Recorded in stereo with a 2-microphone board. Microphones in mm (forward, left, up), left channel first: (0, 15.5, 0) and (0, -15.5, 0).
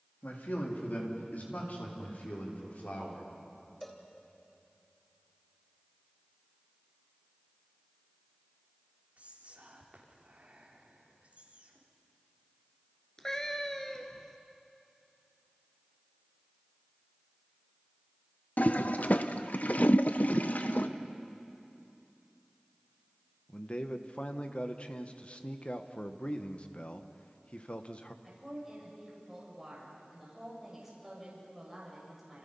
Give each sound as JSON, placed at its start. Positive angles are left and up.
{"t": 0.2, "sound": "a man speaking", "side_deg": 65, "distance_m": 3.5}
{"t": 3.8, "sound": "a cowbell", "side_deg": 15, "distance_m": 3.0}
{"t": 9.2, "sound": "whispering", "side_deg": -45, "distance_m": 4.0}
{"t": 13.2, "sound": "a cat meowing", "side_deg": 15, "distance_m": 1.9}
{"t": 18.6, "sound": "a toilet flushing", "side_deg": 55, "distance_m": 0.8}
{"t": 23.5, "sound": "a man speaking", "side_deg": 40, "distance_m": 1.3}
{"t": 28.2, "sound": "a woman speaking", "side_deg": -10, "distance_m": 6.5}